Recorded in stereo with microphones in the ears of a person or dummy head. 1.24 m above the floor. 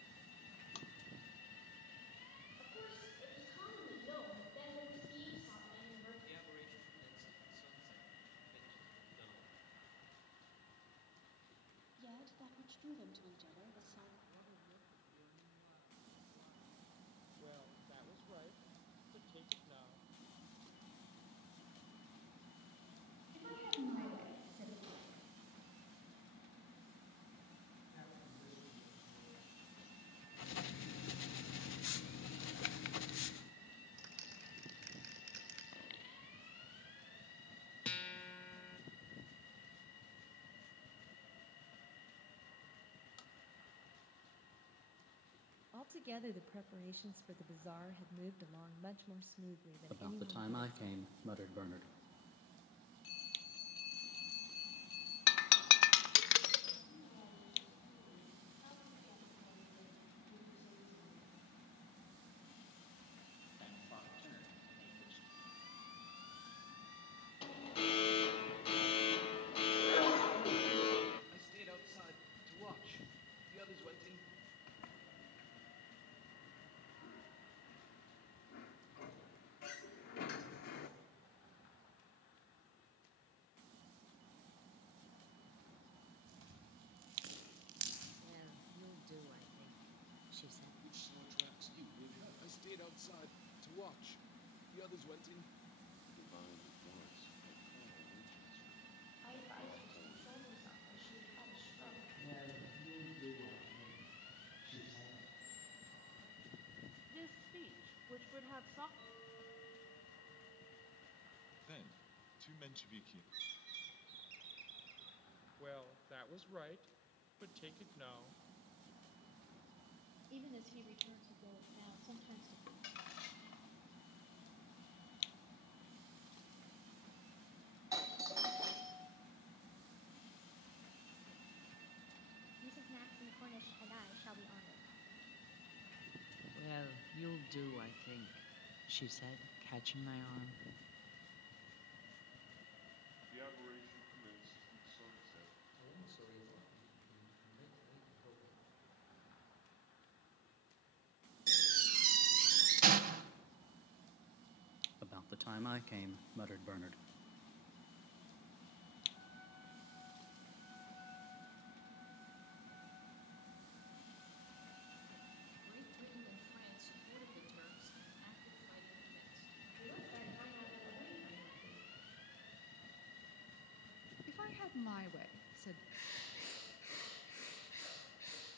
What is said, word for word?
Of course, if the common is known, then the prestige stop any The merging. aberration tends to sunset beneath the law. Yet that which drew them to each other was silent brotherhood. Well, that was right, but take it now. If I had it my way, said the king. That position is yours. Altogether, the preparations for the bazaar had moved along much more smoothly than anyone About the time I came, muttered Bernard. Well, truly, how can the appetite break if you say so? Time for father to turn and make first. I stayed outside to watch. The others went in. Well, you'll do, I think, she said. Which saw traps you would have. I stayed outside to watch. The others went in. The divine wants a calm Winchester. I advised her to console herself as she had had a stroke. Well, you'll do, I think, she said. This speech, which would have some... Then, two Mensheviki. Well, that was right, but take it now. Even as he returned to go account, sometimes to... Missus Maxim Cornish and I shall be honored. Well, you'll do, I think, she said, catching my arm. The aberration commenced at sunset. A long story is often continued from midnight until dawn. About the time I came, muttered Bernard. Great Britain and France supported the Turks, and active fighting commenced. We must try to find out what that wave party went to. If I had my way, said...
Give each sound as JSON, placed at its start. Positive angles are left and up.
{"t": 0.8, "sound": "tapping", "side_deg": 30, "distance_m": 0.9}
{"t": 2.6, "sound": "a woman speaking", "side_deg": 30, "distance_m": 5.5}
{"t": 6.2, "sound": "a man speaking", "side_deg": 65, "distance_m": 4.5}
{"t": 12.0, "sound": "a woman speaking", "side_deg": -25, "distance_m": 2.5}
{"t": 14.2, "sound": "a woman speaking", "side_deg": -75, "distance_m": 1.6}
{"t": 17.4, "sound": "a woman speaking", "side_deg": -25, "distance_m": 0.9}
{"t": 23.3, "sound": "a woman speaking", "side_deg": -50, "distance_m": 8.0}
{"t": 24.8, "sound": "a gunshot", "side_deg": -25, "distance_m": 2.5}
{"t": 27.9, "sound": "a man speaking", "side_deg": 65, "distance_m": 9.0}
{"t": 30.3, "sound": "writing", "side_deg": 65, "distance_m": 0.5}
{"t": 34.0, "sound": "a clap", "side_deg": -85, "distance_m": 4.0}
{"t": 35.7, "sound": "breathing", "side_deg": 55, "distance_m": 3.0}
{"t": 37.9, "sound": "a guitar", "side_deg": 10, "distance_m": 0.8}
{"t": 43.2, "sound": "tapping", "side_deg": 25, "distance_m": 1.5}
{"t": 45.7, "sound": "a woman speaking", "side_deg": -15, "distance_m": 0.8}
{"t": 49.9, "sound": "a man speaking", "side_deg": -20, "distance_m": 0.9}
{"t": 53.0, "sound": "a bell", "side_deg": 80, "distance_m": 6.5}
{"t": 55.3, "sound": "breaking glass", "side_deg": 70, "distance_m": 0.7}
{"t": 56.9, "sound": "a woman speaking", "side_deg": 35, "distance_m": 6.5}
{"t": 63.6, "sound": "a man speaking", "side_deg": 30, "distance_m": 3.5}
{"t": 65.2, "sound": "a violin", "side_deg": 85, "distance_m": 6.5}
{"t": 67.4, "sound": "an alarm", "side_deg": 30, "distance_m": 0.6}
{"t": 71.3, "sound": "a man speaking", "side_deg": -5, "distance_m": 2.5}
{"t": 74.7, "sound": "a sliding door", "side_deg": 55, "distance_m": 1.6}
{"t": 86.3, "sound": "tearing paper", "side_deg": -85, "distance_m": 6.0}
{"t": 88.2, "sound": "a woman speaking", "side_deg": -50, "distance_m": 1.0}
{"t": 90.8, "sound": "a man speaking", "side_deg": -55, "distance_m": 3.0}
{"t": 92.4, "sound": "a man speaking", "side_deg": 25, "distance_m": 0.5}
{"t": 96.1, "sound": "a man speaking", "side_deg": 40, "distance_m": 1.8}
{"t": 99.2, "sound": "a woman speaking", "side_deg": 5, "distance_m": 8.5}
{"t": 102.1, "sound": "a woman speaking", "side_deg": 25, "distance_m": 6.5}
{"t": 105.4, "sound": "a squeak", "side_deg": 50, "distance_m": 4.5}
{"t": 107.1, "sound": "a woman speaking", "side_deg": -5, "distance_m": 1.1}
{"t": 109.0, "sound": "a clink", "side_deg": -85, "distance_m": 8.0}
{"t": 111.6, "sound": "a man speaking", "side_deg": 5, "distance_m": 1.1}
{"t": 113.3, "sound": "a bird", "side_deg": -80, "distance_m": 1.7}
{"t": 115.6, "sound": "a woman speaking", "side_deg": 0, "distance_m": 1.0}
{"t": 120.3, "sound": "a woman speaking", "side_deg": -35, "distance_m": 2.0}
{"t": 122.7, "sound": "crumpling", "side_deg": 60, "distance_m": 1.9}
{"t": 127.9, "sound": "a doorbell", "side_deg": -10, "distance_m": 1.3}
{"t": 132.6, "sound": "a woman speaking", "side_deg": -10, "distance_m": 1.6}
{"t": 136.6, "sound": "a woman speaking", "side_deg": 75, "distance_m": 0.7}
{"t": 143.3, "sound": "a man speaking", "side_deg": -20, "distance_m": 3.0}
{"t": 145.8, "sound": "a man speaking", "side_deg": 70, "distance_m": 4.0}
{"t": 151.5, "sound": "a door slam", "side_deg": -50, "distance_m": 0.9}
{"t": 155.0, "sound": "a man speaking", "side_deg": -15, "distance_m": 0.6}
{"t": 159.1, "sound": "a trumpet", "side_deg": 30, "distance_m": 8.5}
{"t": 165.6, "sound": "a woman speaking", "side_deg": -75, "distance_m": 3.0}
{"t": 169.8, "sound": "a woman speaking", "side_deg": 45, "distance_m": 6.5}
{"t": 174.3, "sound": "a woman speaking", "side_deg": 70, "distance_m": 0.9}
{"t": 175.9, "sound": "writing", "side_deg": 20, "distance_m": 4.5}